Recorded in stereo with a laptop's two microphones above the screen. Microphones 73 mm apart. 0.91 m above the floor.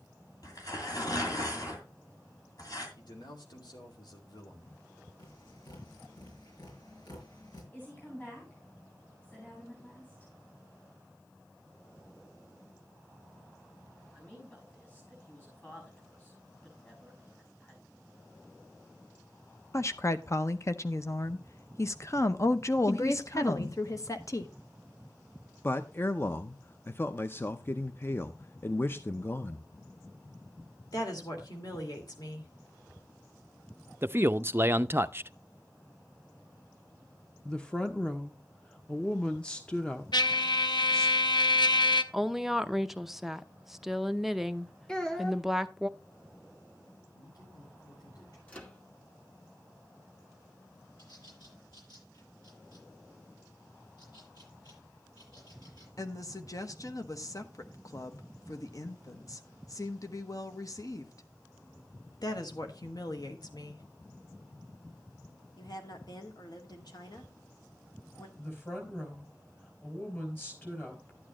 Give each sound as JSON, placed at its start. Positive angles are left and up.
{"t": 0.4, "sound": "tearing paper", "side_deg": 55, "distance_m": 2.5}
{"t": 3.0, "sound": "a man speaking", "side_deg": 75, "distance_m": 2.5}
{"t": 5.2, "sound": "tapping", "side_deg": 70, "distance_m": 7.0}
{"t": 7.7, "sound": "a woman speaking", "side_deg": 25, "distance_m": 3.0}
{"t": 14.1, "sound": "a man speaking", "side_deg": 35, "distance_m": 6.0}
{"t": 19.7, "sound": "a woman speaking", "side_deg": 40, "distance_m": 0.6}
{"t": 22.9, "sound": "a woman speaking", "side_deg": 45, "distance_m": 1.2}
{"t": 25.6, "sound": "a man speaking", "side_deg": 30, "distance_m": 0.6}
{"t": 30.9, "sound": "a woman speaking", "side_deg": 60, "distance_m": 2.5}
{"t": 34.0, "sound": "a man speaking", "side_deg": -30, "distance_m": 0.5}
{"t": 37.5, "sound": "a woman speaking", "side_deg": 15, "distance_m": 0.6}
{"t": 40.1, "sound": "a trumpet", "side_deg": 80, "distance_m": 0.7}
{"t": 42.1, "sound": "a woman speaking", "side_deg": -5, "distance_m": 0.7}
{"t": 44.9, "sound": "a child speaking", "side_deg": 10, "distance_m": 1.0}
{"t": 47.1, "sound": "a man speaking", "side_deg": 65, "distance_m": 6.5}
{"t": 48.5, "sound": "a microwave", "side_deg": 20, "distance_m": 2.0}
{"t": 51.0, "sound": "a bird", "side_deg": 70, "distance_m": 8.0}
{"t": 56.0, "sound": "a woman speaking", "side_deg": 50, "distance_m": 1.1}
{"t": 62.2, "sound": "a woman speaking", "side_deg": 60, "distance_m": 1.4}
{"t": 65.6, "sound": "a woman speaking", "side_deg": 70, "distance_m": 2.0}
{"t": 68.4, "sound": "a woman speaking", "side_deg": 30, "distance_m": 3.5}